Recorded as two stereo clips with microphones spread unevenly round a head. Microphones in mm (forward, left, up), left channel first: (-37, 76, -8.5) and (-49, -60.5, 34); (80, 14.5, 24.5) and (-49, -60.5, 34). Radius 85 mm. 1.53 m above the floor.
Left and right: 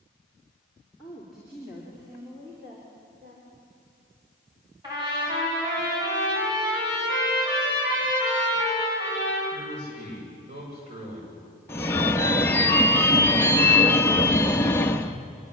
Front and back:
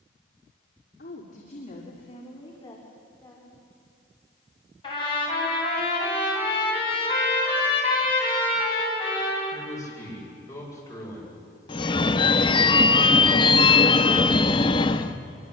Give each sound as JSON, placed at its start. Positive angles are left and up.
{"t": 1.0, "sound": "a woman speaking", "azimuth_deg": 0, "distance_m": 3.5}
{"t": 4.8, "sound": "a trumpet", "azimuth_deg": -30, "distance_m": 7.5}
{"t": 9.5, "sound": "a man speaking", "azimuth_deg": -40, "distance_m": 8.5}
{"t": 11.7, "sound": "a phone ringing", "azimuth_deg": -10, "distance_m": 0.9}